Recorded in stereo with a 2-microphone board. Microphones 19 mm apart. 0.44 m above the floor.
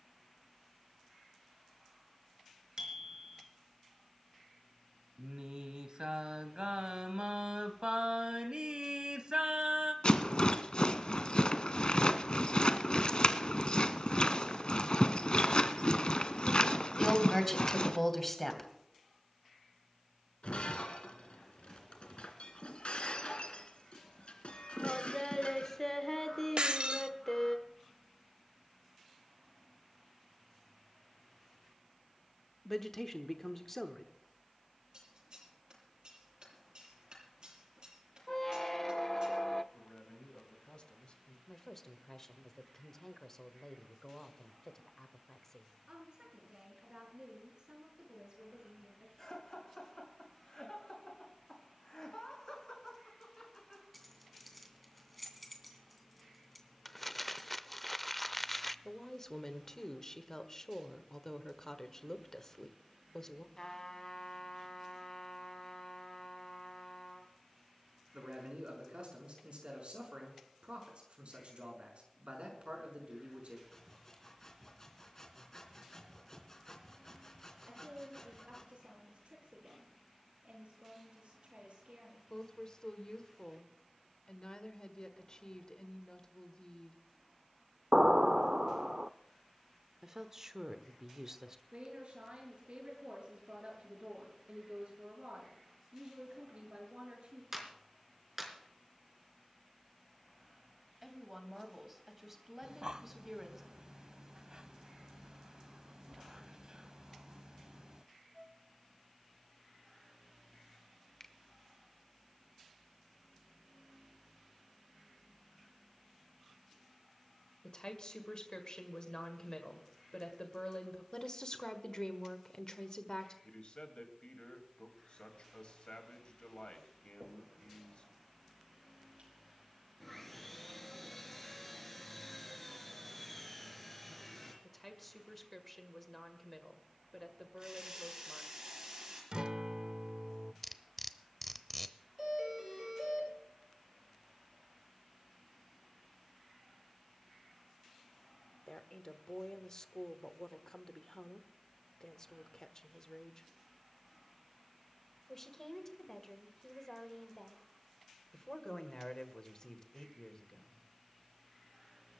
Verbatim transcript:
नी सा गा मा पा नी सा The old merchant took a bolder step. Vegetation becomes accelerated. The revenue of the customs. My first impression was that the cantankerous old lady would go off in a fit of apoplexy. On the second day, about noon, some of the boys were living near the... The wise woman, too, she felt sure, although her cottage looked asleep, was what? The revenue of the customs, instead of suffering, profits from such drawbacks by that part of the duty which it... I feel as if he's up to some of his tricks again, and he's going to try to scare me. Both were still youthful, and neither had yet achieved any notable deed. I felt sure it would be useless. Rain or shine, his favorite horse is brought up to the door, and he goes for a ride, usually accompanied by one or two. Everyone marvels at your splendid perseverance. The typed superscription was non-committal, but at the Berlin... Let us describe the dream work and trace it back to... It is said that Peter took such a savage delight in these... The typed superscription was non-committal, but at the Berlin postmark... There ain't a boy in the school but what'll come to be hung, danced old Ketch in his rage. When she came into the bedroom, he was already in bed. The foregoing narrative was received eight years ago.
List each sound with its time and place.
2.8 s a bicycle bell: 35° right (ahead or behind), 4.5 m
5.2 s singing: 55° right (ahead or behind), 1.3 m
10.0 s a rattle: 60° left (ahead or behind), 1.0 m
17.0 s a woman speaking: 10° left (ahead or behind), 2.5 m
20.4 s breaking glass: 80° left, 2 m
24.8 s singing: 25° left (ahead or behind), 1.6 m
26.6 s breaking glass: 60° right (ahead or behind), 0.7 m
32.6 s a man speaking: 20° left (ahead or behind), 0.9 m
34.9 s scissors: 50° right (ahead or behind), 6 m
38.3 s a squeak: 20° left (ahead or behind), 0.6 m
39.7 s a man speaking: 60° left (ahead or behind), 3 m
41.5 s a woman speaking: 20° left (ahead or behind), 1.4 m
45.9 s a woman speaking: 45° right (ahead or behind), 5 m
49.2 s laughter: 35° left (ahead or behind), 6.5 m
53.9 s keys jangling: centre (ahead or behind), 2.5 m
56.9 s crumpling: 10° left (ahead or behind), 0.5 m
58.9 s a woman speaking: 25° left (ahead or behind), 1.5 m
63.6 s a trumpet: 35° left (ahead or behind), 2.5 m
68.1 s a man speaking: 70° right (ahead or behind), 6 m
73.7 s sawing: 25° left (ahead or behind), 3.5 m
77.7 s a woman speaking: 85° right, 9.5 m
82.3 s a woman speaking: 40° left (ahead or behind), 1.8 m
87.9 s an explosion: 30° right (ahead or behind), 0.5 m
90.0 s a woman speaking: 20° right (ahead or behind), 1.1 m
91.7 s a woman speaking: 65° right (ahead or behind), 6.5 m
97.5 s a clap: 10° right (ahead or behind), 4 m
101.0 s a woman speaking: 20° right (ahead or behind), 3 m
102.6 s breathing: 45° right (ahead or behind), 0.6 m
108.3 s a flute: centre (ahead or behind), 7 m
111.2 s a finger snap: 25° left (ahead or behind), 1.3 m
117.6 s a woman speaking: 45° left (ahead or behind), 1.9 m
121.1 s a woman speaking: 40° left (ahead or behind), 1.5 m
123.4 s a man speaking: 65° left (ahead or behind), 3 m
127.2 s a finger snap: 80° right, 5 m
130.0 s sawing: 10° left (ahead or behind), 4 m
134.6 s a woman speaking: 10° left (ahead or behind), 1.9 m
137.6 s a running tap: 40° right (ahead or behind), 6 m
139.3 s a guitar: 45° right (ahead or behind), 0.8 m
140.6 s cutlery clinking: 5° left (ahead or behind), 0.9 m
142.2 s a doorbell: 25° right (ahead or behind), 9 m
148.7 s a woman speaking: 35° left (ahead or behind), 1.1 m
155.3 s a woman speaking: 20° left (ahead or behind), 2 m
158.3 s a man speaking: 40° left (ahead or behind), 1.9 m